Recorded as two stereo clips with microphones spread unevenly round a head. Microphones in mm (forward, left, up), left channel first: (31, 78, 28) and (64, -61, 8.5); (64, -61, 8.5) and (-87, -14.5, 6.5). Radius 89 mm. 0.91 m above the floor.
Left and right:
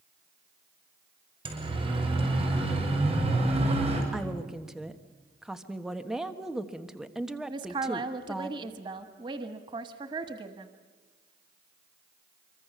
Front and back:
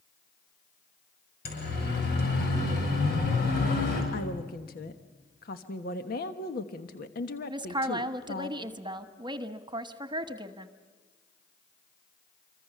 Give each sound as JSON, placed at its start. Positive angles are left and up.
{"t": 1.4, "sound": "a siren", "azimuth_deg": -25, "distance_m": 6.0}
{"t": 4.1, "sound": "a woman speaking", "azimuth_deg": 5, "distance_m": 1.4}
{"t": 7.5, "sound": "a woman speaking", "azimuth_deg": -135, "distance_m": 1.3}